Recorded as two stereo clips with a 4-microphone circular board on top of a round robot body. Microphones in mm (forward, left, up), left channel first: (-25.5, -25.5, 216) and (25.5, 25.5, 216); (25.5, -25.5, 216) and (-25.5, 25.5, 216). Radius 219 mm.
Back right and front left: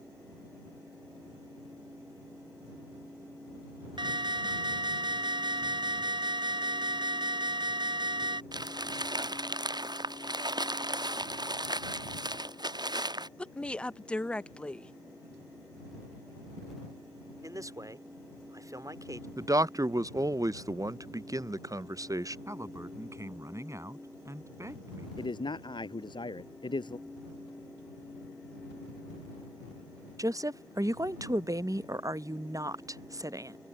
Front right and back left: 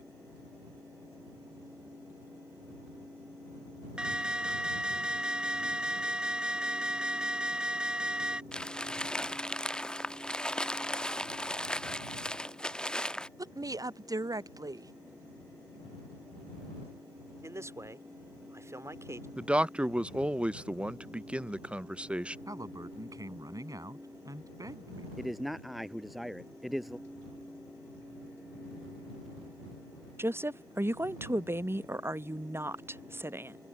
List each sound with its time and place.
4.0 s an alarm: 55° left
8.5 s crumpling: 35° left
13.4 s a woman speaking: 150° left
17.4 s a man speaking: 85° left
19.4 s a man speaking: 65° left
22.5 s a man speaking: 95° left
25.2 s a man speaking: 135° right
30.2 s a woman speaking: 80° left